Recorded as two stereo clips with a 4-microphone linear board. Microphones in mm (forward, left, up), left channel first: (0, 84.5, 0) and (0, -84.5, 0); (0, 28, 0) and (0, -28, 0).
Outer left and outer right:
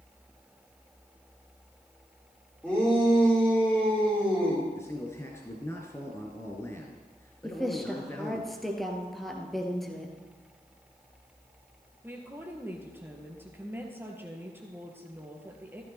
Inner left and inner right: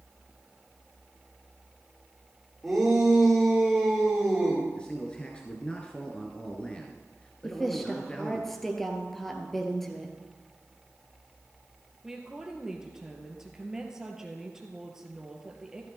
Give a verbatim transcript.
Ooh. A single tax would not fall on all land. He fished a hard stick out of the pot and bit into it. We accordingly determined to commence our journey towards the north at the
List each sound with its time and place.
2.6 s a shout: 5° left (ahead or behind), 8 m
4.8 s a man speaking: 15° left (ahead or behind), 1.6 m
7.4 s a woman speaking: centre (ahead or behind), 2.5 m
12.0 s a woman speaking: 10° right (ahead or behind), 2.5 m